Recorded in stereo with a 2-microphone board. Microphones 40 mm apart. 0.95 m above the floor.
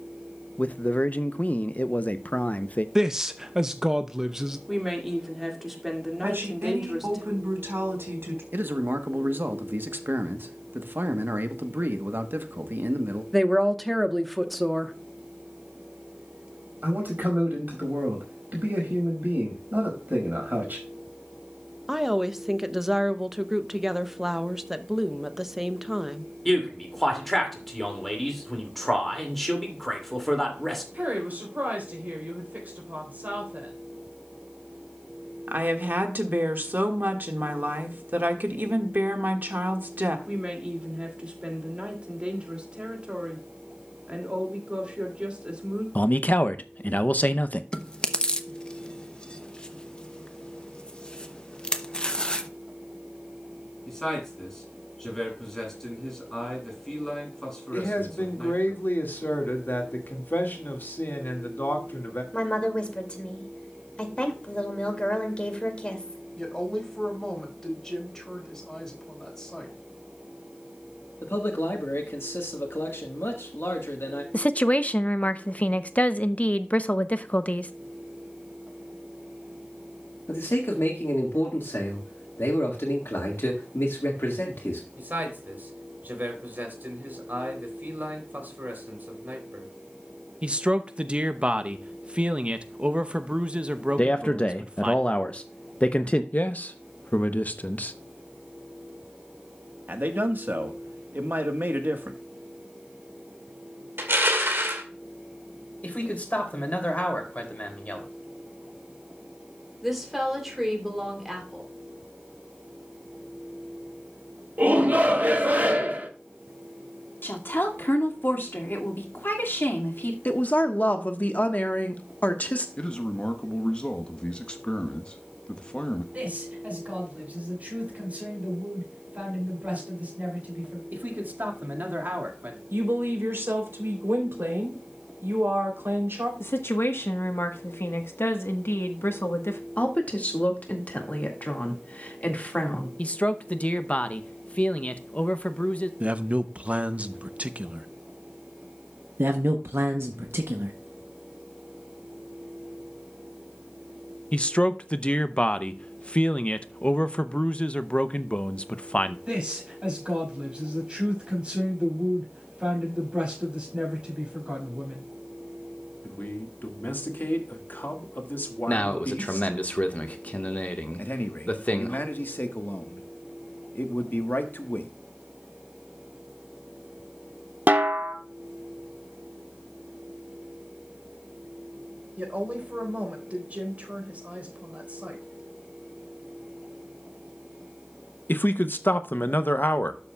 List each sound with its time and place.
0.6 s a man speaking: 40° left (ahead or behind), 0.6 m
3.0 s a man speaking: 15° right (ahead or behind), 0.6 m
4.7 s a woman speaking: 5° right (ahead or behind), 2.5 m
6.2 s a woman speaking: 65° right (ahead or behind), 4 m
8.5 s a man speaking: 60° right (ahead or behind), 1.1 m
13.3 s a woman speaking: centre (ahead or behind), 0.9 m
16.8 s a man speaking: 50° right (ahead or behind), 5 m
21.9 s a woman speaking: 10° right (ahead or behind), 0.7 m
26.4 s a man speaking: 5° left (ahead or behind), 2.5 m
30.9 s a woman speaking: 45° right (ahead or behind), 3.5 m
35.5 s a woman speaking: 55° right (ahead or behind), 1.5 m
40.3 s a woman speaking: 30° right (ahead or behind), 2.5 m
46.0 s a man speaking: 40° left (ahead or behind), 0.6 m
47.7 s chewing: 25° left (ahead or behind), 0.7 m
53.9 s a man speaking: 10° left (ahead or behind), 7 m
57.7 s a man speaking: 55° left (ahead or behind), 2.0 m
62.3 s a woman speaking: 25° left (ahead or behind), 2 m
66.4 s a woman speaking: 10° left (ahead or behind), 4.5 m
71.2 s a man speaking: 80° left, 1.5 m
74.3 s a woman speaking: 35° left (ahead or behind), 0.7 m
80.3 s a man speaking: 80° left, 1.9 m
85.0 s a man speaking: 50° right (ahead or behind), 3.5 m
90.4 s a man speaking: 30° right (ahead or behind), 0.8 m
94.0 s a man speaking: 30° left (ahead or behind), 0.6 m
96.3 s a man speaking: 45° left (ahead or behind), 0.8 m
99.9 s a man speaking: 55° right (ahead or behind), 1.4 m
104.0 s crushing: 70° right (ahead or behind), 2 m
105.8 s a man speaking: 40° left (ahead or behind), 2.5 m
109.8 s a woman speaking: 5° right (ahead or behind), 3 m
114.6 s a shout: 45° right (ahead or behind), 1.7 m
117.2 s a woman speaking: 60° left (ahead or behind), 2 m
120.2 s a woman speaking: 45° left (ahead or behind), 1.1 m
122.8 s a man speaking: 25° left (ahead or behind), 1.0 m
126.1 s a man speaking: 35° right (ahead or behind), 7.5 m
130.9 s a man speaking: 50° right (ahead or behind), 2.0 m
132.7 s a woman speaking: 75° right (ahead or behind), 3 m
136.4 s a woman speaking: 80° left, 1.3 m
139.8 s a woman speaking: 40° left (ahead or behind), 2.0 m
143.0 s a man speaking: 35° left (ahead or behind), 0.7 m
146.0 s a man speaking: 35° right (ahead or behind), 0.7 m
149.2 s a man speaking: 75° right (ahead or behind), 0.8 m
154.3 s a man speaking: 30° left (ahead or behind), 0.6 m
159.3 s a man speaking: 25° right (ahead or behind), 6 m
166.0 s a man speaking: 55° left (ahead or behind), 1.8 m
168.7 s a man speaking: 40° left (ahead or behind), 1.2 m
171.0 s a man speaking: 55° left (ahead or behind), 1.2 m
177.7 s a snare drum: 50° right (ahead or behind), 1.1 m
182.2 s a woman speaking: 40° right (ahead or behind), 4 m
188.3 s a man speaking: 55° left (ahead or behind), 0.7 m